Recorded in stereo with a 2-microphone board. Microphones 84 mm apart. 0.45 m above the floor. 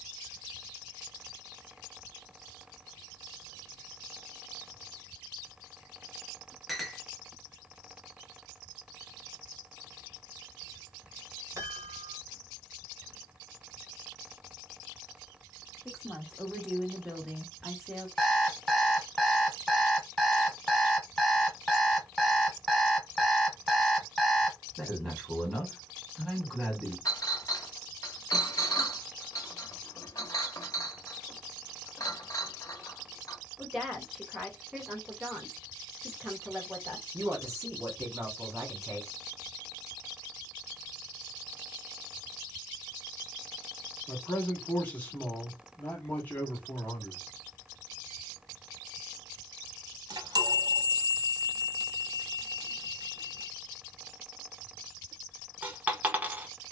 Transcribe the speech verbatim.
Six months overdue in the building. I sailed. That is natural enough, and I'm glad that you... Oh, Dad, she cried. Here's Uncle John. He's come to live with us. You ought to see what big mouthfuls I can take. Our present force is small, not much over four hundred.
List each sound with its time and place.
6.7 s a clink: centre (ahead or behind), 0.7 m
11.6 s a chime: 35° right (ahead or behind), 1.6 m
15.8 s a woman speaking: 5° right (ahead or behind), 0.9 m
18.2 s an alarm clock: 5° left (ahead or behind), 1.4 m
24.8 s a man speaking: 5° left (ahead or behind), 1.9 m
27.1 s a clink: 45° left (ahead or behind), 0.9 m
33.6 s a woman speaking: 5° right (ahead or behind), 1.2 m
37.1 s a man speaking: 35° right (ahead or behind), 1.6 m
44.1 s a man speaking: 20° left (ahead or behind), 1.3 m
50.1 s a chime: 50° right (ahead or behind), 0.7 m
55.6 s a dropped coin: 20° right (ahead or behind), 0.7 m